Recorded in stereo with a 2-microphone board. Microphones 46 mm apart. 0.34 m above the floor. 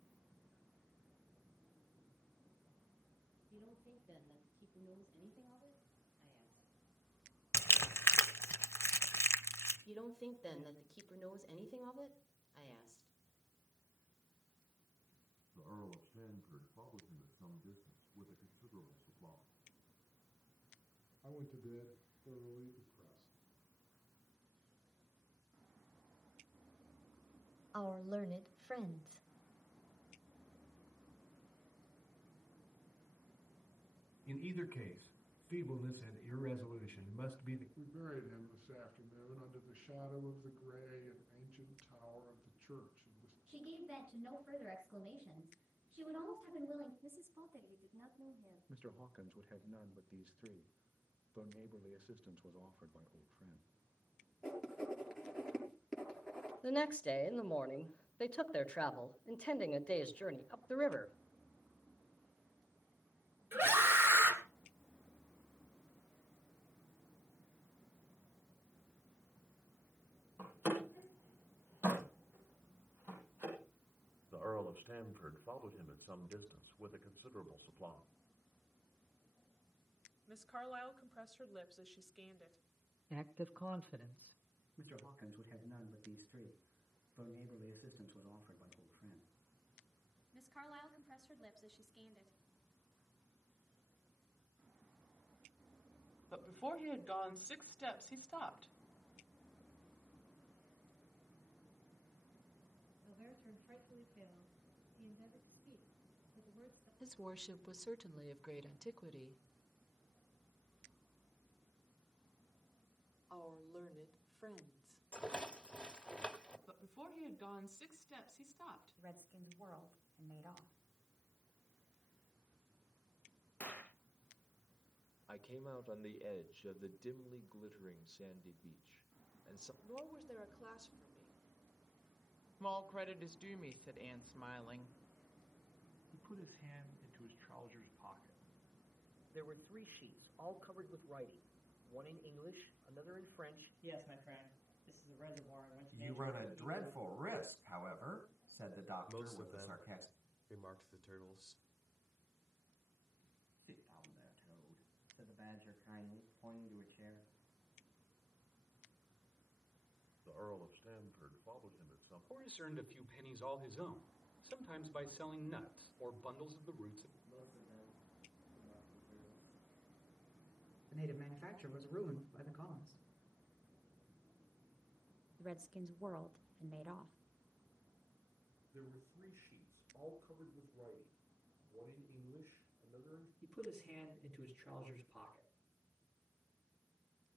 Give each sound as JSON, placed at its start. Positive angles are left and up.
{"t": 3.5, "sound": "a woman speaking", "side_deg": -35, "distance_m": 8.0}
{"t": 7.5, "sound": "crumpling", "side_deg": 70, "distance_m": 1.0}
{"t": 9.9, "sound": "a woman speaking", "side_deg": 5, "distance_m": 1.6}
{"t": 15.6, "sound": "a man speaking", "side_deg": -70, "distance_m": 2.5}
{"t": 21.2, "sound": "a man speaking", "side_deg": 15, "distance_m": 2.5}
{"t": 27.7, "sound": "a woman speaking", "side_deg": -15, "distance_m": 1.2}
{"t": 34.3, "sound": "a man speaking", "side_deg": 25, "distance_m": 2.5}
{"t": 37.8, "sound": "a man speaking", "side_deg": -20, "distance_m": 3.0}
{"t": 43.5, "sound": "a woman speaking", "side_deg": -20, "distance_m": 5.5}
{"t": 47.0, "sound": "a woman speaking", "side_deg": -65, "distance_m": 2.5}
{"t": 48.7, "sound": "a man speaking", "side_deg": -25, "distance_m": 1.0}
{"t": 54.4, "sound": "writing", "side_deg": 0, "distance_m": 6.5}
{"t": 56.6, "sound": "a man speaking", "side_deg": 25, "distance_m": 1.0}
{"t": 63.5, "sound": "a scream", "side_deg": -50, "distance_m": 3.5}
{"t": 70.4, "sound": "a door slam", "side_deg": -40, "distance_m": 9.0}
{"t": 74.3, "sound": "a man speaking", "side_deg": -40, "distance_m": 1.8}
{"t": 80.3, "sound": "a woman speaking", "side_deg": 0, "distance_m": 1.5}
{"t": 83.1, "sound": "a man speaking", "side_deg": -25, "distance_m": 1.2}
{"t": 84.8, "sound": "a man speaking", "side_deg": -45, "distance_m": 4.0}
{"t": 90.3, "sound": "a woman speaking", "side_deg": 0, "distance_m": 2.0}
{"t": 96.3, "sound": "a woman speaking", "side_deg": 25, "distance_m": 1.7}
{"t": 103.0, "sound": "a woman speaking", "side_deg": -25, "distance_m": 6.5}
{"t": 107.0, "sound": "a woman speaking", "side_deg": 15, "distance_m": 1.0}
{"t": 113.3, "sound": "a woman speaking", "side_deg": 5, "distance_m": 1.4}
{"t": 115.1, "sound": "a rattle", "side_deg": 20, "distance_m": 1.4}
{"t": 116.7, "sound": "a woman speaking", "side_deg": -10, "distance_m": 2.5}
{"t": 119.0, "sound": "a woman speaking", "side_deg": -50, "distance_m": 2.0}
{"t": 123.6, "sound": "a gunshot", "side_deg": 35, "distance_m": 0.5}
{"t": 125.3, "sound": "a man speaking", "side_deg": 20, "distance_m": 0.8}
{"t": 129.8, "sound": "a woman speaking", "side_deg": 15, "distance_m": 1.4}
{"t": 132.6, "sound": "a woman speaking", "side_deg": 20, "distance_m": 0.9}
{"t": 136.1, "sound": "a man speaking", "side_deg": -30, "distance_m": 2.5}
{"t": 139.3, "sound": "a man speaking", "side_deg": -40, "distance_m": 1.0}
{"t": 143.8, "sound": "a man speaking", "side_deg": -30, "distance_m": 7.5}
{"t": 145.9, "sound": "a man speaking", "side_deg": -65, "distance_m": 3.5}
{"t": 149.1, "sound": "a man speaking", "side_deg": 0, "distance_m": 1.5}
{"t": 153.6, "sound": "a man speaking", "side_deg": -45, "distance_m": 2.0}
{"t": 160.2, "sound": "a man speaking", "side_deg": -40, "distance_m": 1.9}
{"t": 162.3, "sound": "a man speaking", "side_deg": 25, "distance_m": 1.4}
{"t": 167.3, "sound": "a man speaking", "side_deg": -40, "distance_m": 6.5}
{"t": 170.9, "sound": "a man speaking", "side_deg": 15, "distance_m": 3.0}
{"t": 175.4, "sound": "a woman speaking", "side_deg": -15, "distance_m": 0.9}
{"t": 178.7, "sound": "a man speaking", "side_deg": -65, "distance_m": 5.0}
{"t": 183.4, "sound": "a man speaking", "side_deg": -5, "distance_m": 7.0}